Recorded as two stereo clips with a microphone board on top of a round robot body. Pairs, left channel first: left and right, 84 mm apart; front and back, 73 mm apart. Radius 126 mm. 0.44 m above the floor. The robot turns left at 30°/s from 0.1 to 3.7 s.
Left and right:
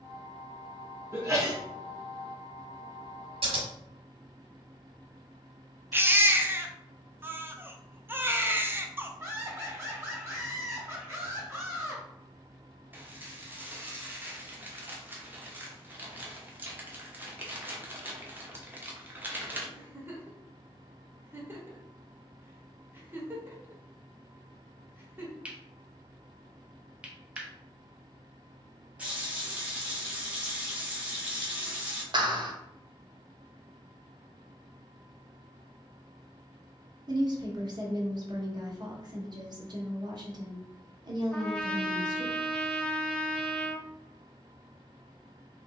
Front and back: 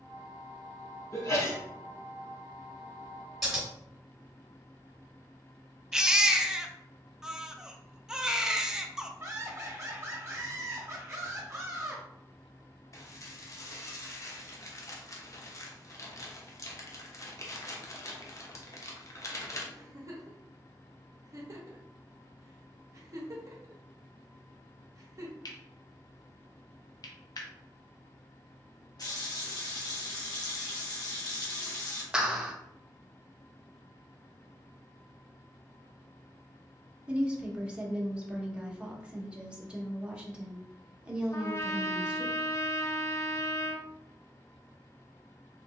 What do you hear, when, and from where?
1.1 s a sneeze: 35° right, 1.8 m; by 1.6 s 50° right, 1.8 m
3.4 s scissors: 90° right, 1.5 m; by 3.6 s 100° right, 1.5 m
5.9 s a baby crying: 110° right, 0.6 m
9.2 s laughter: 135° right, 1.5 m
12.9 s dishes clattering: 30° right, 1.0 m
19.8 s a giggle: 150° right, 1.1 m
25.4 s cutlery clinking: 15° right, 0.8 m
29.0 s a running tap: 15° right, 1.3 m
32.1 s a clap: 100° right, 0.8 m
37.1 s a woman speaking: 105° right, 1.2 m
41.3 s a trumpet: 15° left, 0.6 m